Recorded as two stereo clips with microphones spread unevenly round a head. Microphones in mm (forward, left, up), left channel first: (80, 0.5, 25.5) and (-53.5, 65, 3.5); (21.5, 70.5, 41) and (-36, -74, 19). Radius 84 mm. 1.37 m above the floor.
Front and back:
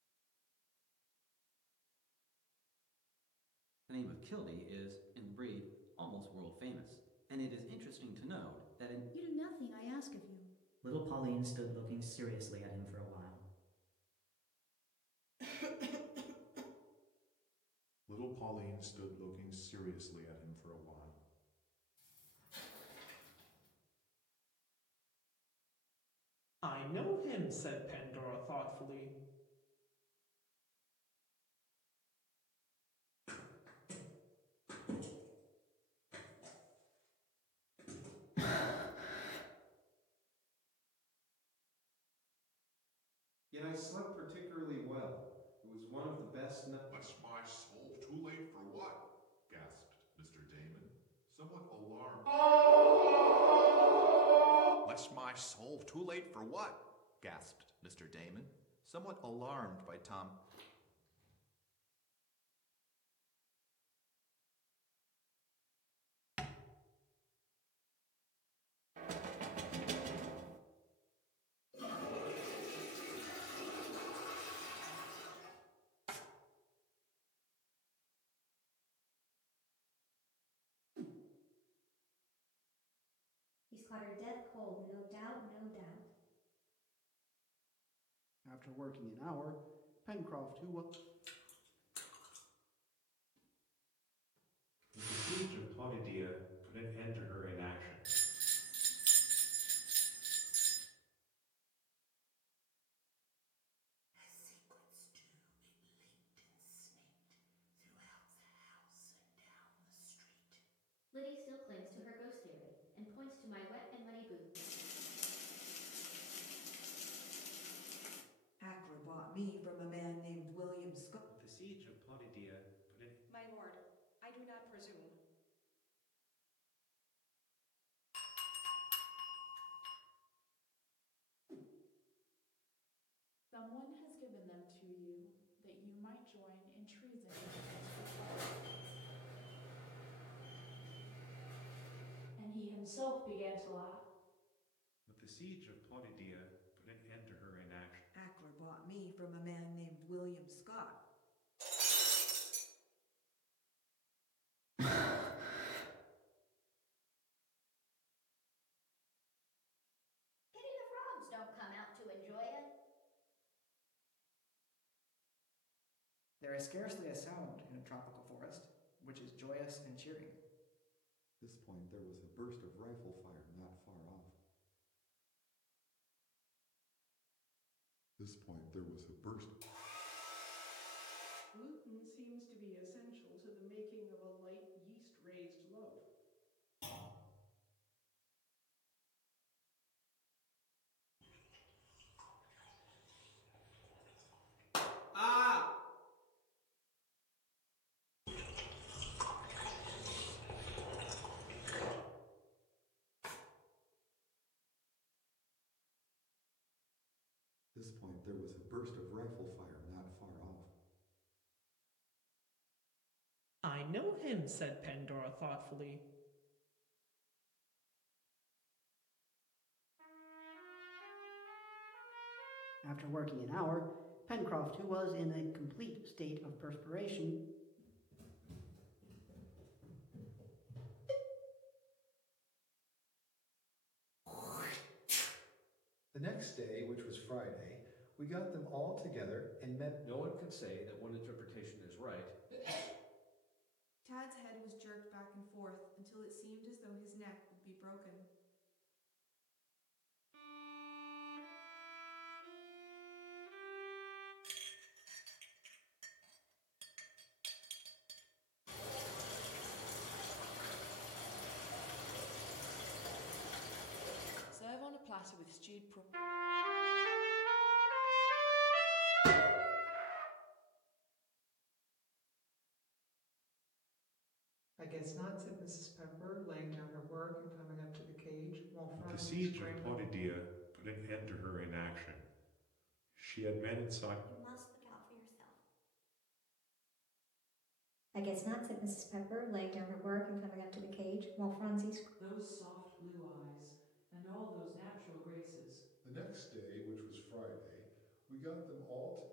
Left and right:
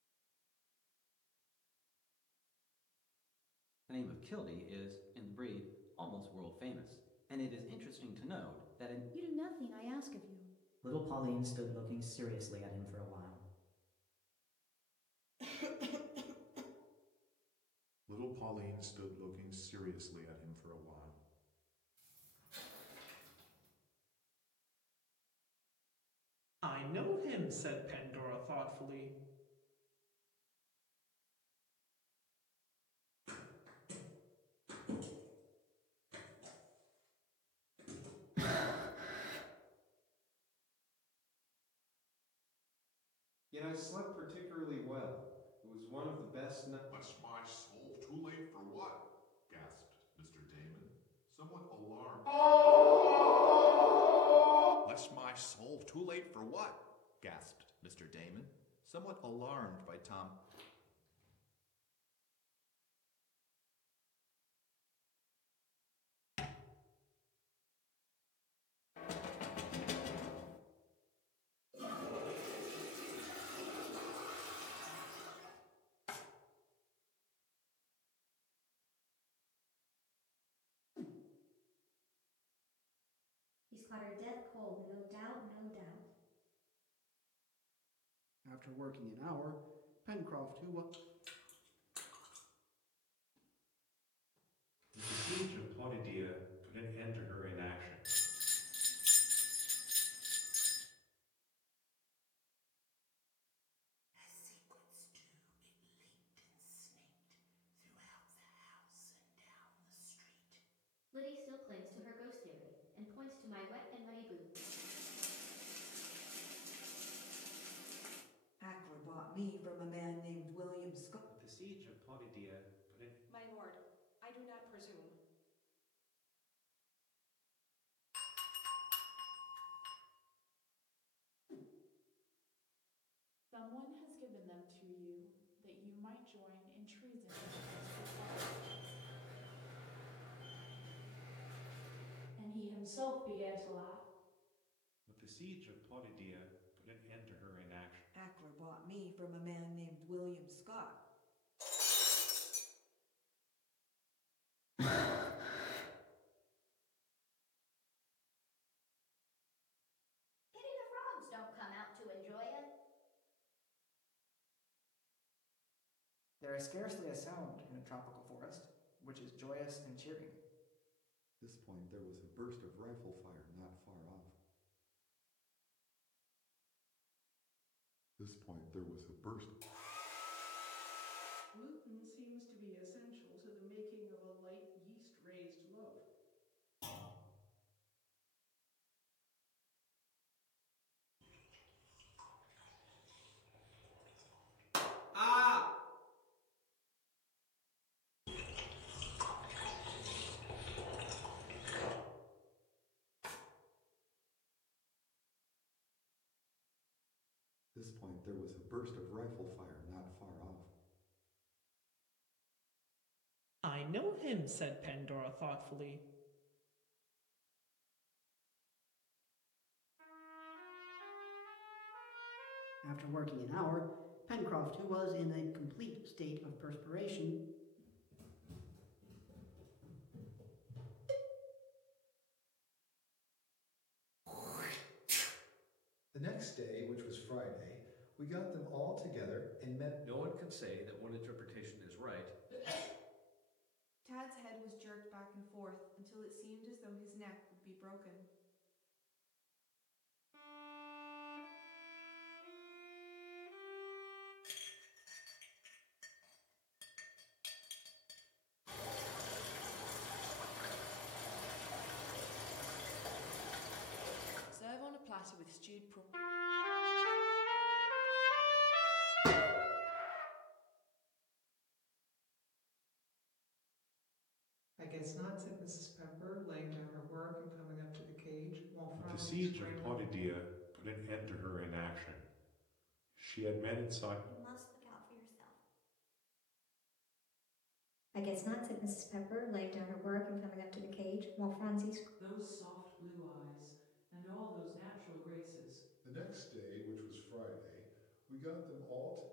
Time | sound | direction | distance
3.9 | a man speaking | 165° left | 0.9 m
9.1 | a woman speaking | 35° right | 0.7 m
10.8 | a man speaking | straight behind | 0.8 m
15.4 | a cough | 165° right | 1.0 m
18.1 | a man speaking | 80° right | 0.8 m
22.0 | an explosion | 85° right | 2.5 m
26.6 | a woman speaking | 100° right | 1.1 m
33.3 | a thud | 100° right | 3 m
38.4 | breathing | 65° right | 0.8 m
43.5 | a man speaking | 175° right | 1.4 m
46.9 | a man speaking | 125° left | 2 m
52.3 | a scream | 135° left | 1.1 m
54.9 | a man speaking | 75° left | 0.5 m
60.4 | footsteps | 170° right | 3 m
66.4 | tapping | 65° left | 0.7 m
69.0 | knocking | 115° left | 0.5 m
71.7 | a toilet flushing | 70° right | 3 m
76.1 | a drawer | 105° left | 1.0 m
81.0 | a whoosh | 135° left | 0.7 m
83.7 | a woman speaking | 90° right | 1.1 m
88.5 | a man speaking | 115° right | 0.6 m
90.9 | chewing | 25° right | 1.5 m
93.4 | a splash | 175° right | 1.9 m
94.9 | a man speaking | 135° right | 3 m
98.0 | a bell | 160° left | 1.0 m
104.1 | whispering | 150° right | 1.0 m
111.1 | a woman speaking | 70° right | 1.3 m
114.5 | frying | 30° right | 0.8 m
118.6 | a woman speaking | 5° left | 1.3 m
121.3 | a man speaking | 45° right | 1.3 m
123.3 | a woman speaking | 10° left | 1.3 m
128.1 | a doorbell | 25° left | 1.3 m
131.5 | a whoosh | 80° left | 1.1 m
133.5 | a woman speaking | 70° right | 1.3 m
137.3 | a squeak | 100° right | 2.5 m
142.4 | a woman speaking | 80° right | 3 m
145.1 | a man speaking | 55° right | 0.8 m
148.1 | a woman speaking | 60° right | 0.7 m
151.6 | breaking glass | 125° left | 1.4 m
154.8 | breathing | 120° left | 1.5 m
160.5 | a woman speaking | 20° left | 1.8 m
166.4 | a man speaking | straight ahead | 1.0 m
171.4 | a man speaking | 75° right | 0.8 m
178.2 | a man speaking | 15° right | 0.7 m
179.6 | a hair dryer | 5° right | 1.9 m
181.5 | a woman speaking | 120° right | 3 m
186.8 | a clunk | 5° left | 2.5 m
191.2 | chewing | 100° right | 2.5 m
194.7 | a scream | 90° right | 1.4 m
198.3 | chewing | 45° left | 1.8 m
203.2 | a drawer | 65° right | 1.2 m
207.8 | a man speaking | 170° left | 1.3 m
213.6 | a woman speaking | 160° right | 0.5 m
220.0 | a trumpet | 140° right | 3 m
222.8 | a man speaking | 55° left | 1.0 m
227.8 | running footsteps | 170° right | 2.0 m
231.1 | a cowbell | 100° right | 0.6 m
234.3 | throat clearing | 80° right | 1.2 m
236.1 | a man speaking | 55° left | 1.6 m
240.0 | a man speaking | 95° right | 0.9 m
242.5 | a sneeze | 115° left | 3 m
244.1 | a woman speaking | 30° right | 1.0 m
250.3 | a violin | 175° left | 0.7 m
254.4 | a clink | 115° left | 0.7 m
258.7 | dripping | 15° right | 2.5 m
264.5 | a woman speaking | 25° left | 0.6 m
266.1 | a trumpet | 125° left | 1.4 m
269.2 | a gunshot | straight behind | 0.6 m
274.8 | a woman speaking | 125° right | 2 m
279.0 | a man speaking | 175° right | 0.9 m
284.2 | a woman speaking | 25° left | 1.6 m
288.1 | a woman speaking | 100° left | 2 m
292.2 | a woman speaking | 130° right | 3 m
296.0 | a man speaking | 130° right | 3.5 m